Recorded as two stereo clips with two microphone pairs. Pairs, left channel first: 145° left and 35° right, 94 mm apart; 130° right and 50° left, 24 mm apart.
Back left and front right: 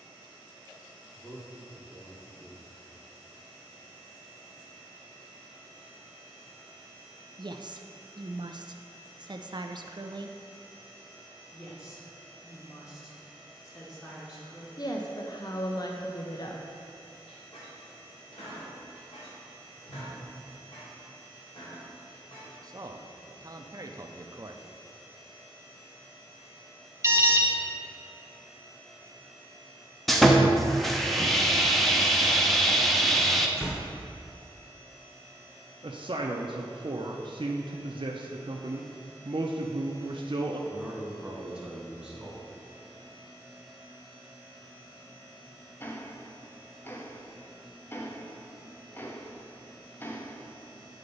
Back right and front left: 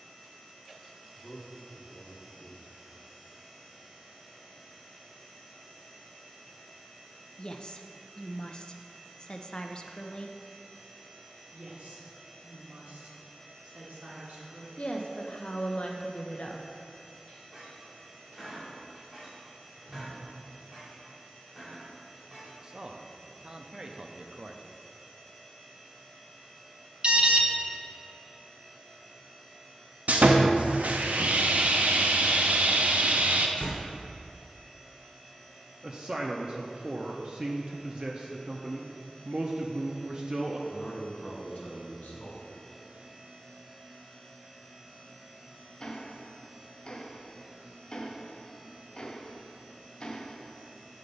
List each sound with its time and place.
1.1 s a man speaking: 160° right, 2 m
7.4 s a woman speaking: 75° right, 0.5 m
11.5 s a woman speaking: 80° left, 1.5 m
14.8 s a woman speaking: 165° right, 0.6 m
17.3 s a squeak: 120° left, 2.5 m
22.6 s a man speaking: straight ahead, 0.6 m
27.0 s an alarm: 10° left, 0.8 m
30.1 s sawing: 50° left, 0.6 m
33.6 s a door slam: 125° right, 2 m
35.8 s a man speaking: 5° right, 0.6 m
40.7 s a man speaking: 115° right, 1.9 m
45.8 s ticking: 155° right, 0.6 m